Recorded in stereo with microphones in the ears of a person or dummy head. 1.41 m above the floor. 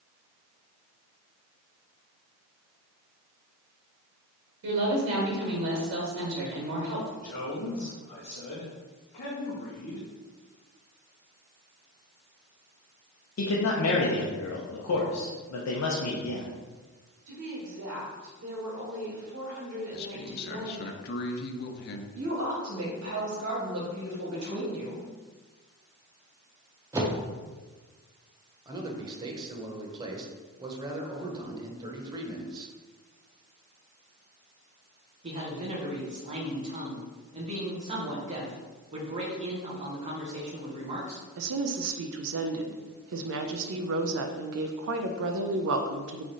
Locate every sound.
4.6 s a woman speaking: 70° right (ahead or behind), 1.7 m
7.2 s a man speaking: 45° left (ahead or behind), 1.0 m
13.4 s a man speaking: 90° left, 0.7 m
17.3 s a woman speaking: 75° right (ahead or behind), 1.5 m
19.9 s a man speaking: 50° left (ahead or behind), 0.8 m
22.1 s a woman speaking: 65° right (ahead or behind), 1.7 m
26.9 s a whoosh: 20° right (ahead or behind), 0.7 m
28.6 s a man speaking: 25° right (ahead or behind), 0.9 m
35.2 s a man speaking: 30° right (ahead or behind), 1.1 m
41.4 s a woman speaking: 65° right (ahead or behind), 0.6 m